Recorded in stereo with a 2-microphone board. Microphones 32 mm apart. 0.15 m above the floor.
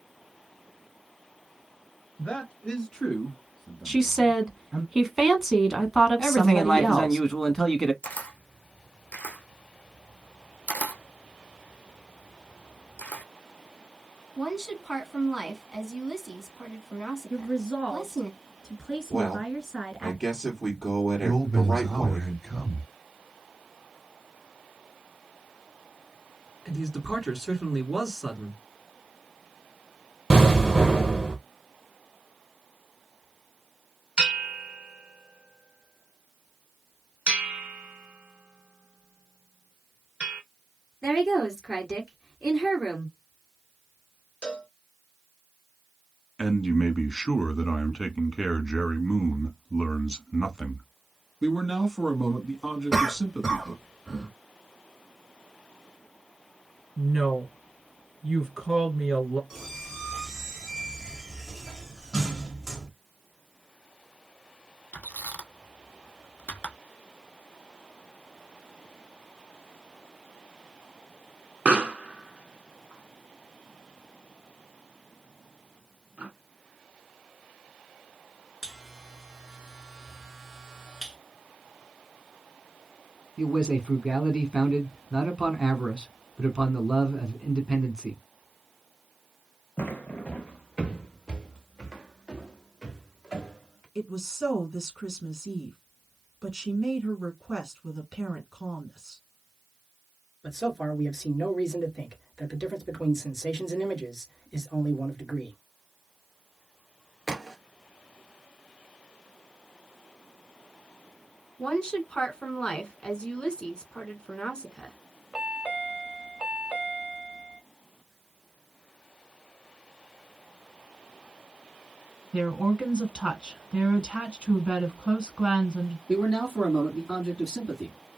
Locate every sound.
2.2 s a man speaking: 25° left (ahead or behind), 2.0 m; by 4.8 s 30° right (ahead or behind), 1.7 m
3.9 s a woman speaking: 10° right (ahead or behind), 1.1 m
6.2 s a man speaking: 15° left (ahead or behind), 1.1 m
8.0 s a camera shutter: 50° left (ahead or behind), 1.0 m
14.4 s a woman speaking: 10° left (ahead or behind), 1.5 m
17.3 s a woman speaking: 15° right (ahead or behind), 2.5 m
19.1 s a man speaking: 5° left (ahead or behind), 2 m
21.2 s a man speaking: 15° left (ahead or behind), 3 m
26.6 s a man speaking: 5° left (ahead or behind), 1.8 m
30.3 s an explosion: 10° right (ahead or behind), 2.5 m
34.2 s a bell: 35° right (ahead or behind), 1.3 m
41.0 s a woman speaking: 10° left (ahead or behind), 2.5 m
44.4 s a cowbell: 25° left (ahead or behind), 1.4 m
46.4 s a man speaking: 20° left (ahead or behind), 1.1 m
51.4 s a man speaking: centre (ahead or behind), 1.2 m
52.9 s a cough: 10° right (ahead or behind), 2.0 m
57.0 s a woman speaking: 15° right (ahead or behind), 2.0 m
59.5 s a squeak: 5° right (ahead or behind), 2.5 m
64.9 s a squeak: 55° left (ahead or behind), 0.7 m
71.7 s a pop: 35° right (ahead or behind), 0.9 m
78.6 s a buzzer: 10° right (ahead or behind), 2 m
83.4 s a man speaking: 25° right (ahead or behind), 1.1 m
89.8 s footsteps: 55° left (ahead or behind), 0.5 m; by 93.8 s 5° left (ahead or behind), 2.5 m
94.0 s a woman speaking: 15° right (ahead or behind), 1.8 m
100.4 s a man speaking: 5° left (ahead or behind), 2.5 m
107.3 s a crack: centre (ahead or behind), 1.7 m
111.6 s a woman speaking: 25° left (ahead or behind), 1.4 m
115.3 s a chime: 25° right (ahead or behind), 0.8 m
122.3 s a woman speaking: 30° right (ahead or behind), 1.3 m
126.1 s a man speaking: 10° left (ahead or behind), 1.8 m